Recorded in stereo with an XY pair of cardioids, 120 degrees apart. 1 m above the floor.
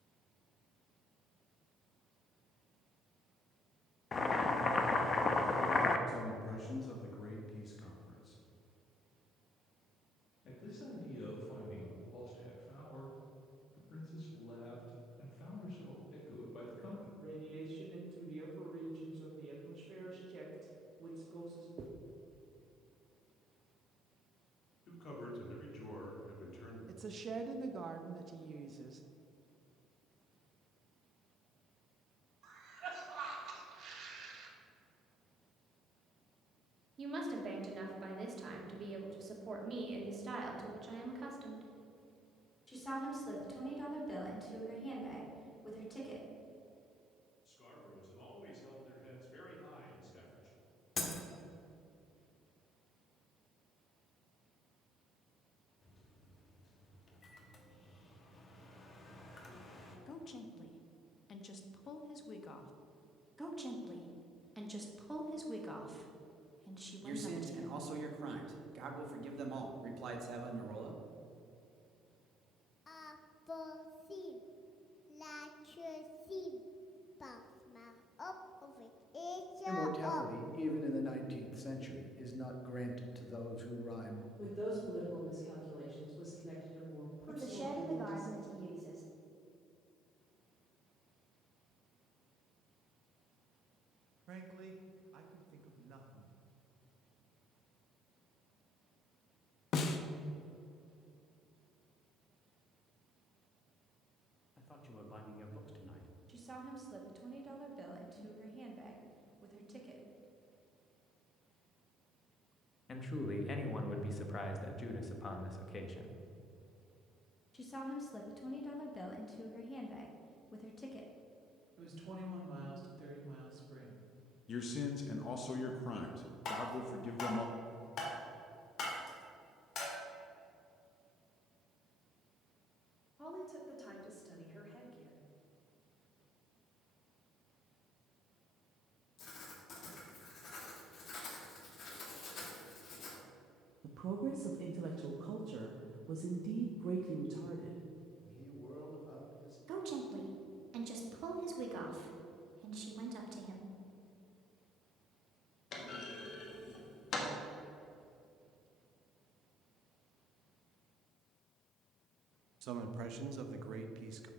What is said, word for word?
Some impressions of the Great Peace Conference. At this idea of finding a lost half-hour, the princess laughed and found herself echoed by the company. Radiation into the upper regions of the atmosphere is checked, which causes... New cupboards in every drawer have been turned... It's a shed in the garden that he uses. You must have banked enough by this time to be able to support me in the style to which I am accustomed. She saw him slip a twenty dollar bill into her handbag with her ticket. Scarboroughs have always held their heads very high in Staffordshire. Go gently and just pull his wig off. Go gently and just pull his wig off. And she went your sins and also your crimes. God will forgive them all, replied Saba Narola. Impossible. La chassis Immortality, even in the nineteenth century, is not granted to those who rhyme. With those political miscalculations was connected a more personal... It's a shed in the garden that he uses. Frankly, I can think of nothing. I thought you were binding your books tonight. She saw him slip a twenty dollar bill into her handbag with her ticket. And truly, anyone would be surprised at Judas upon this occasion. She saw him slip a twenty dollar bill into her handbag with her ticket. It was twenty-one miles to thirty Miles Spring. Your sins and also your crimes, God will forgive them all. Polly took the time to study her headgear. The progress of intellectual culture was indeed greatly retarded. He whirled up his... Go gently and just pull his wig off. And she went up to him. Some impressions of the Great Peace Conference.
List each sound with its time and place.
4.1 s boiling: 35° left, 0.7 m
6.1 s a man speaking: 40° left, 1.0 m
10.4 s a man speaking: 60° left, 1.7 m
17.2 s a woman speaking: 40° right, 1.9 m
21.8 s a dropped coin: 35° right, 0.8 m
24.9 s a man speaking: 65° left, 2.5 m
26.9 s a woman speaking: 35° right, 0.6 m
32.4 s a cough: 60° right, 2.5 m
37.0 s a woman speaking: 35° right, 1.9 m
42.7 s a woman speaking: 25° left, 2.5 m
47.5 s a man speaking: 55° left, 3 m
51.0 s breaking glass: 45° left, 1.3 m
55.8 s a microwave: 40° left, 1.3 m
60.1 s a woman speaking: 45° left, 1.0 m
63.4 s a woman speaking: straight ahead, 1.4 m
67.0 s a man speaking: 55° right, 1.3 m
72.9 s singing: 30° left, 0.6 m
79.7 s a man speaking: 30° left, 1.2 m
84.4 s a woman speaking: 20° left, 2.5 m
87.3 s a woman speaking: 15° right, 1.0 m
94.3 s a man speaking: 65° right, 0.9 m
99.7 s a snare drum: 60° left, 0.7 m
104.6 s a man speaking: 25° left, 1.5 m
106.3 s a woman speaking: 20° right, 1.8 m
112.9 s a man speaking: 40° left, 1.1 m
117.5 s a woman speaking: 30° left, 0.9 m
121.8 s a woman speaking: 50° right, 2.5 m
124.5 s a man speaking: 50° left, 0.7 m
126.5 s tapping: 60° left, 1.9 m
133.2 s a woman speaking: 10° left, 2.5 m
139.2 s writing: 60° left, 1.9 m
143.8 s a woman speaking: 60° right, 0.9 m
148.2 s a man speaking: 30° left, 2.5 m
149.7 s a woman speaking: 65° right, 1.7 m
155.7 s a clunk: 60° left, 1.5 m
162.6 s a man speaking: 70° right, 0.8 m